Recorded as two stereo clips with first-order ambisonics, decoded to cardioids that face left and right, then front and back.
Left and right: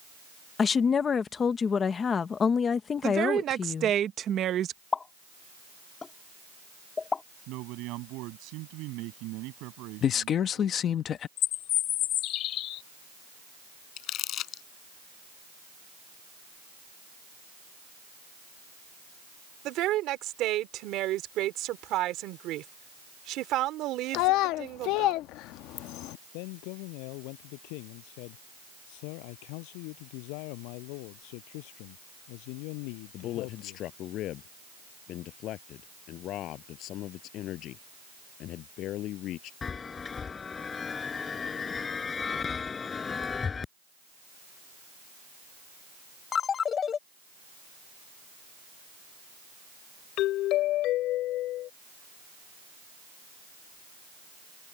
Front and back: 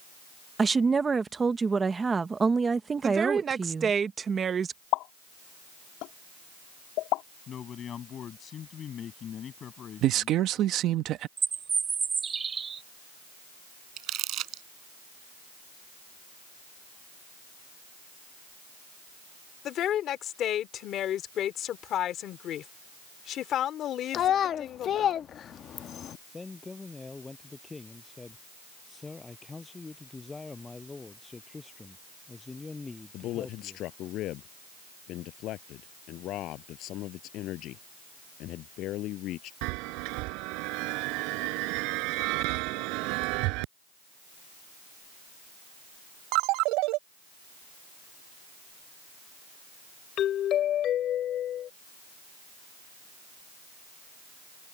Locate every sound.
0.6 s a woman speaking: 125° left
3.0 s a woman speaking: 125° right
4.9 s a pop: 20° left
7.5 s a man speaking: 60° right
10.0 s a man speaking: 140° left
11.4 s a bird: 115° left
14.0 s crumpling: 135° left
19.6 s a woman speaking: 50° right
24.1 s a child speaking: 60° left
26.3 s a man speaking: 80° left
33.1 s a man speaking: 45° left
39.6 s a chime: 160° left
46.3 s a ringtone: 155° left
50.2 s a doorbell: 50° left